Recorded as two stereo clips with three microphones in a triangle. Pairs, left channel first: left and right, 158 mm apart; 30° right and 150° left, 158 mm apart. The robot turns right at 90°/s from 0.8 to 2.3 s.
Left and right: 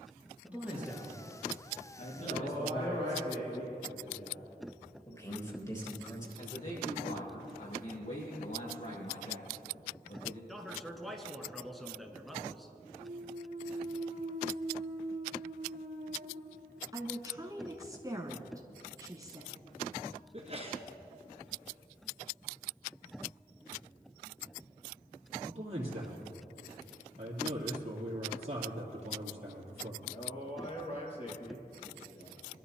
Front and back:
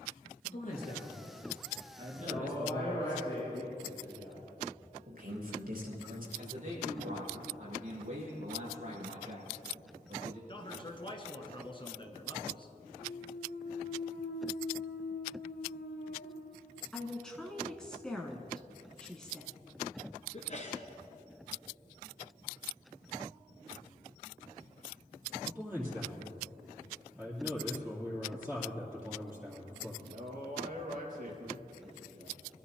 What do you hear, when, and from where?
0.4 s a man speaking: 10° right, 4.5 m; by 3.1 s 125° left, 4.5 m
2.1 s a man speaking: 20° left, 5.5 m; by 4.4 s 35° left, 5.5 m
5.1 s a man speaking: 155° left, 3.5 m
6.4 s a man speaking: 115° left, 5 m
10.5 s a man speaking: straight ahead, 1.8 m
13.0 s a clunk: 55° right, 0.8 m
16.9 s a woman speaking: 110° right, 1.2 m
20.3 s a sneeze: 55° right, 1.7 m
25.5 s a man speaking: 120° right, 3 m
30.0 s a man speaking: 135° left, 4 m